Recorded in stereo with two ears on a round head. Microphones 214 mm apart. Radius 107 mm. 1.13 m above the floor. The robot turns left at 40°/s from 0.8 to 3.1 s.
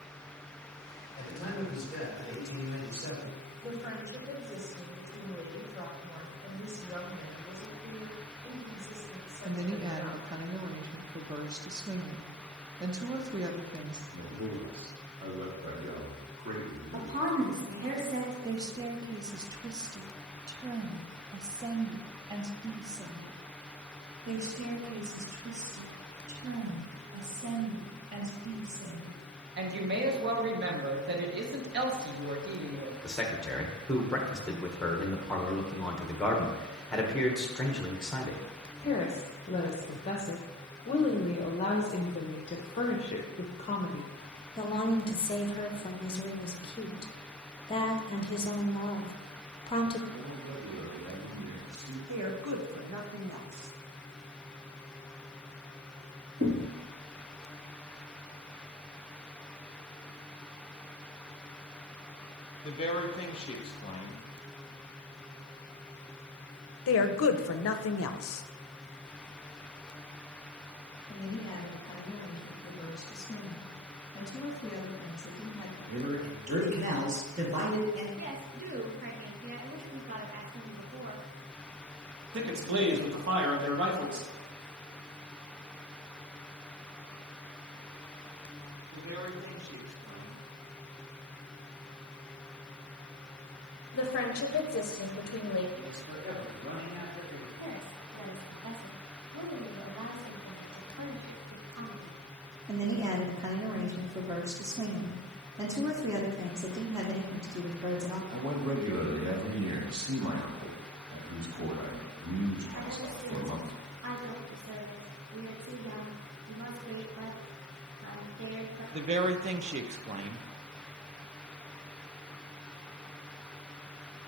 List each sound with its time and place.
1.2 s a man speaking: 25° left, 3 m; by 3.4 s 50° right, 3 m
3.6 s a woman speaking: 15° right (ahead or behind), 1.9 m
9.4 s a woman speaking: 15° right (ahead or behind), 0.8 m
14.1 s a man speaking: 25° right (ahead or behind), 1.4 m
16.9 s a woman speaking: 30° right (ahead or behind), 1.8 m
18.4 s a woman speaking: 15° right (ahead or behind), 0.7 m
24.2 s a woman speaking: 35° right (ahead or behind), 1.7 m
29.6 s a woman speaking: 45° right (ahead or behind), 1.1 m
33.0 s a man speaking: 5° left (ahead or behind), 1.1 m
38.8 s a woman speaking: 25° left (ahead or behind), 0.7 m
44.6 s a woman speaking: 20° left (ahead or behind), 0.7 m
50.1 s a man speaking: 85° right, 1.8 m
52.1 s a woman speaking: 80° right, 1.1 m
56.4 s a thud: 45° right (ahead or behind), 3 m
62.6 s a woman speaking: 25° left (ahead or behind), 0.9 m
66.9 s a woman speaking: 60° left (ahead or behind), 0.6 m
71.1 s a woman speaking: 15° left (ahead or behind), 1.6 m
75.8 s a man speaking: 35° right (ahead or behind), 1.3 m
78.2 s a woman speaking: 35° right (ahead or behind), 1.0 m
82.3 s a man speaking: 55° right (ahead or behind), 1.3 m
88.9 s a woman speaking: 15° right (ahead or behind), 1.9 m
93.9 s a woman speaking: 40° left (ahead or behind), 0.7 m
95.8 s a man speaking: 35° right (ahead or behind), 2.5 m
97.6 s a woman speaking: 80° right, 1.3 m
102.7 s a woman speaking: 15° right (ahead or behind), 0.9 m
108.3 s a man speaking: 65° right (ahead or behind), 1.6 m
112.7 s a woman speaking: 60° right (ahead or behind), 1.0 m
118.9 s a woman speaking: 30° right (ahead or behind), 0.6 m